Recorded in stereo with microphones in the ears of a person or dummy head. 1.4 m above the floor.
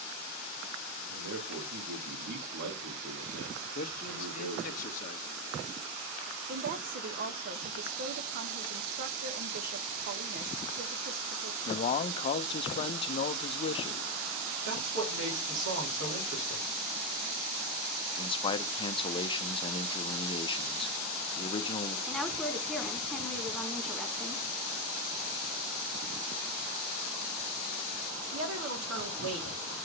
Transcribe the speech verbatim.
And therefore, he will be least likely to repent. Christians and exercising. In that city also he bestowed upon his instructor and bishop, Paulinus, his episcopal see. Milan caused his friend to know of his wishes. That's what makes the song so interesting. In spite of cancellations and interlineations, the original... In outward appearance, Henry was uninteresting. The other little term, waiting,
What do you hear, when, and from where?
1.1 s a man speaking: 80° right, 2 m
3.8 s a man speaking: 40° left (ahead or behind), 1.1 m
6.5 s a woman speaking: 50° right (ahead or behind), 1.1 m
11.7 s a man speaking: 35° left (ahead or behind), 0.7 m
14.7 s a man speaking: 85° right, 3.5 m
18.2 s a man speaking: 30° left (ahead or behind), 0.7 m
22.1 s a woman speaking: centre (ahead or behind), 2 m
28.3 s a woman speaking: 75° right (ahead or behind), 3 m